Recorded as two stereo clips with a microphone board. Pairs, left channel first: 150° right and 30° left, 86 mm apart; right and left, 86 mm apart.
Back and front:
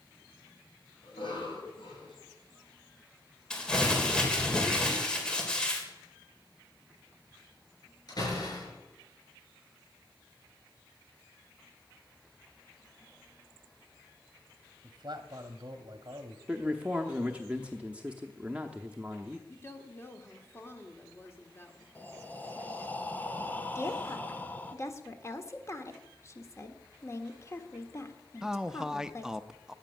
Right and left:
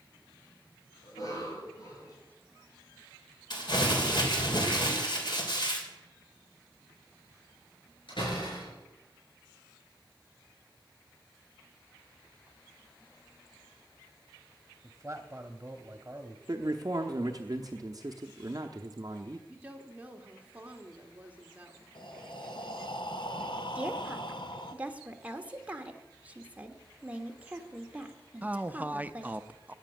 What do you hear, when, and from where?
1.0 s a cough: 135° right, 4 m
3.5 s crumpling: 70° right, 3 m
8.1 s a door slam: 110° right, 8 m
14.8 s a man speaking: 35° left, 1.1 m
16.5 s a man speaking: 100° left, 0.8 m
19.5 s a woman speaking: 155° left, 1.9 m
21.9 s breathing: 80° right, 1.2 m
23.8 s a woman speaking: 160° left, 1.5 m
28.4 s a man speaking: 100° left, 0.6 m